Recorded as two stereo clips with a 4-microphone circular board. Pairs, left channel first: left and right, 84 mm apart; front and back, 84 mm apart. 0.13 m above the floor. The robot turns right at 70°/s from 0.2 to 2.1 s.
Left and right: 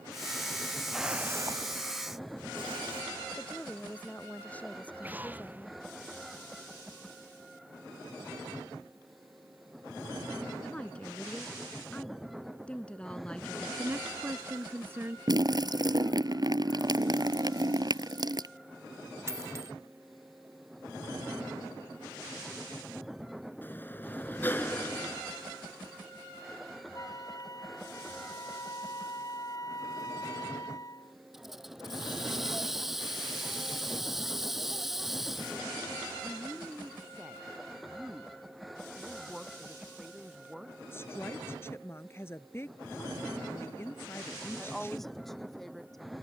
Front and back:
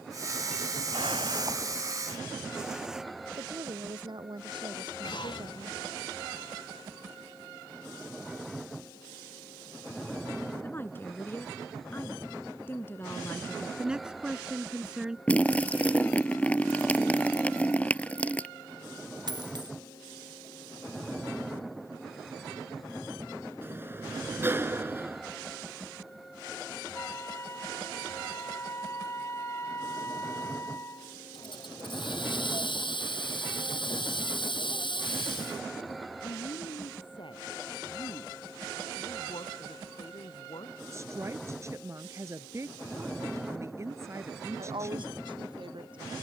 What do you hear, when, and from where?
0.9 s a whoosh: straight behind; by 3.1 s 95° right
3.4 s a woman speaking: 160° left
5.0 s an explosion: 20° right
10.6 s a woman speaking: 25° left
13.8 s a woman speaking: 110° right
15.3 s a splash: 70° right
19.3 s a dropped coin: 145° right
23.6 s a sliding door: 140° left
26.9 s a flute: 55° left
31.3 s a hiss: 5° right
36.2 s a woman speaking: 5° right
40.9 s a woman speaking: 140° left
44.6 s a woman speaking: 175° left